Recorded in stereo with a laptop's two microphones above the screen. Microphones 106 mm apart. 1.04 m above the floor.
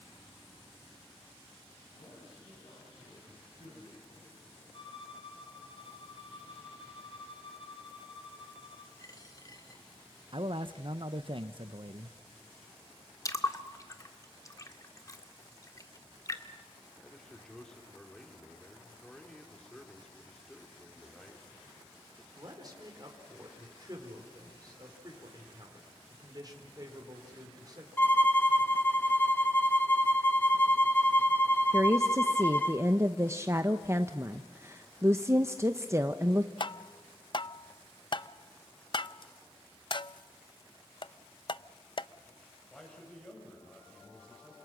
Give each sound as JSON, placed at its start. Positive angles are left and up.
{"t": 1.9, "sound": "a man speaking", "side_deg": 85, "distance_m": 9.0}
{"t": 4.7, "sound": "a violin", "side_deg": 55, "distance_m": 3.0}
{"t": 9.0, "sound": "a dropped coin", "side_deg": 35, "distance_m": 2.0}
{"t": 10.3, "sound": "a man speaking", "side_deg": -50, "distance_m": 0.7}
{"t": 13.2, "sound": "a splash", "side_deg": 30, "distance_m": 1.8}
{"t": 17.0, "sound": "a man speaking", "side_deg": 5, "distance_m": 3.5}
{"t": 22.4, "sound": "a man speaking", "side_deg": -40, "distance_m": 4.0}
{"t": 28.0, "sound": "a violin", "side_deg": 20, "distance_m": 1.3}
{"t": 31.7, "sound": "a woman speaking", "side_deg": -25, "distance_m": 0.8}
{"t": 36.6, "sound": "tapping", "side_deg": 50, "distance_m": 0.6}
{"t": 42.7, "sound": "a man speaking", "side_deg": 10, "distance_m": 6.5}